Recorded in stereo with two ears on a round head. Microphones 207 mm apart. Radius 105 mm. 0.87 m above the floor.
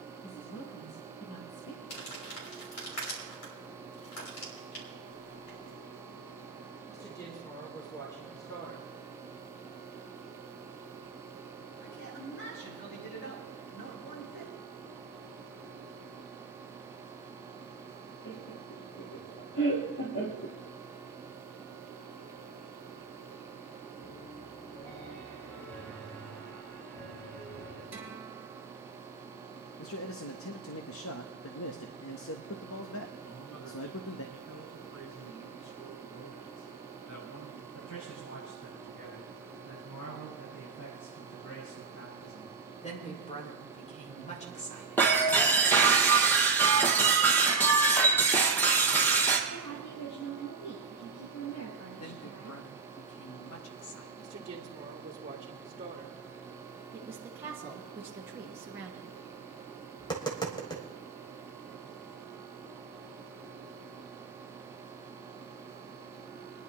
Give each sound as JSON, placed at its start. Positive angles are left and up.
{"t": 0.2, "sound": "a woman speaking", "side_deg": 60, "distance_m": 1.9}
{"t": 1.9, "sound": "crumpling", "side_deg": 75, "distance_m": 3.0}
{"t": 6.9, "sound": "a woman speaking", "side_deg": 15, "distance_m": 3.0}
{"t": 11.8, "sound": "a man speaking", "side_deg": 55, "distance_m": 8.0}
{"t": 18.2, "sound": "laughter", "side_deg": 60, "distance_m": 1.7}
{"t": 24.0, "sound": "a piano", "side_deg": 10, "distance_m": 6.5}
{"t": 27.9, "sound": "a guitar", "side_deg": -10, "distance_m": 3.5}
{"t": 29.8, "sound": "a man speaking", "side_deg": 65, "distance_m": 0.7}
{"t": 33.2, "sound": "a man speaking", "side_deg": 55, "distance_m": 3.5}
{"t": 37.7, "sound": "a man speaking", "side_deg": 75, "distance_m": 5.5}
{"t": 42.8, "sound": "a woman speaking", "side_deg": 30, "distance_m": 2.5}
{"t": 45.0, "sound": "breaking glass", "side_deg": 10, "distance_m": 2.0}
{"t": 49.5, "sound": "a woman speaking", "side_deg": 80, "distance_m": 4.0}
{"t": 52.0, "sound": "a woman speaking", "side_deg": 70, "distance_m": 1.1}
{"t": 54.2, "sound": "a woman speaking", "side_deg": -30, "distance_m": 1.8}
{"t": 56.9, "sound": "a woman speaking", "side_deg": -10, "distance_m": 1.4}
{"t": 60.0, "sound": "tapping", "side_deg": 20, "distance_m": 1.6}